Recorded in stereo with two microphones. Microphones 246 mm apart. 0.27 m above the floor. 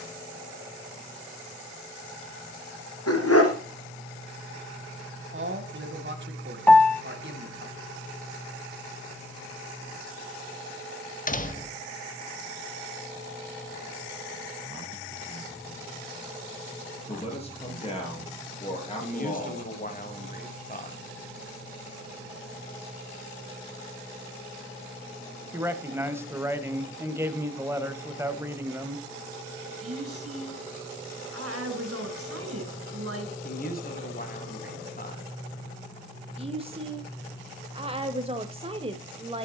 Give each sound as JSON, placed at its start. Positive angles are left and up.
{"t": 3.1, "sound": "a dog barking", "side_deg": 75, "distance_m": 2.0}
{"t": 5.3, "sound": "a man speaking", "side_deg": -50, "distance_m": 1.7}
{"t": 6.7, "sound": "a piano", "side_deg": 5, "distance_m": 0.5}
{"t": 11.3, "sound": "a door slam", "side_deg": 35, "distance_m": 0.8}
{"t": 17.1, "sound": "a man speaking", "side_deg": 25, "distance_m": 5.0}
{"t": 19.0, "sound": "a man speaking", "side_deg": 35, "distance_m": 1.5}
{"t": 25.5, "sound": "a man speaking", "side_deg": -10, "distance_m": 1.1}
{"t": 29.8, "sound": "a woman speaking", "side_deg": -70, "distance_m": 3.0}
{"t": 33.4, "sound": "a man speaking", "side_deg": 35, "distance_m": 1.8}
{"t": 36.4, "sound": "a woman speaking", "side_deg": -25, "distance_m": 0.9}